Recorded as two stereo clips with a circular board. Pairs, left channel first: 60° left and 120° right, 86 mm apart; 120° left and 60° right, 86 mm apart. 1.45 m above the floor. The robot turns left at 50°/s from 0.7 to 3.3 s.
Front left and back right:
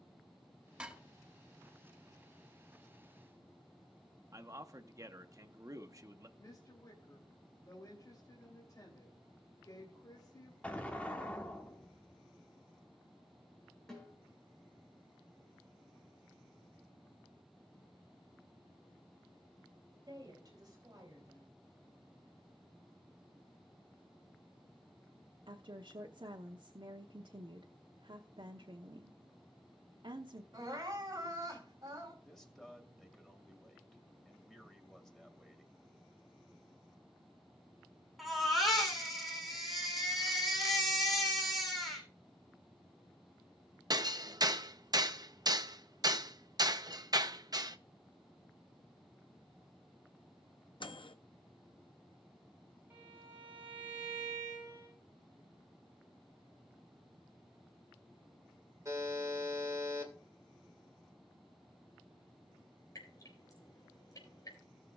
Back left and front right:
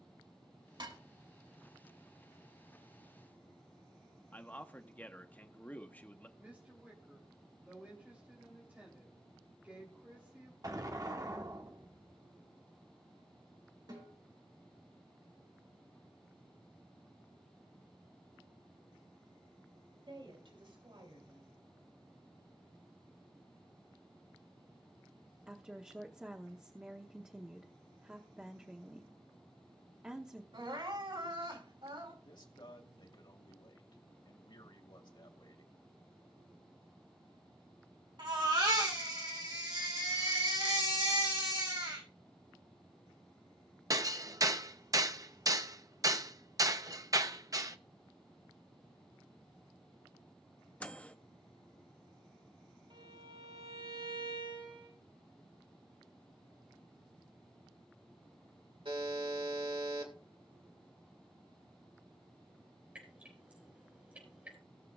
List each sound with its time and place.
0.8 s dishes clattering: 45° right, 1.6 m; by 1.0 s 55° right, 1.6 m
4.3 s a man speaking: 170° right, 1.0 m
6.4 s a woman speaking: 10° left, 3 m
10.6 s an explosion: 15° right, 1.3 m
13.9 s a snare drum: 25° right, 5.5 m
20.1 s a woman speaking: 80° right, 3 m
25.5 s a woman speaking: 135° right, 0.8 m
30.5 s crying: 75° right, 3 m
32.2 s a man speaking: 145° left, 2.0 m
38.2 s a baby crying: 30° right, 3 m
43.9 s hammering: 95° right, 0.6 m
50.8 s a microwave: 45° left, 0.6 m
52.9 s a violin: 50° right, 7.5 m
58.9 s a buzzer: 65° right, 1.9 m
63.0 s dripping: 15° left, 3.5 m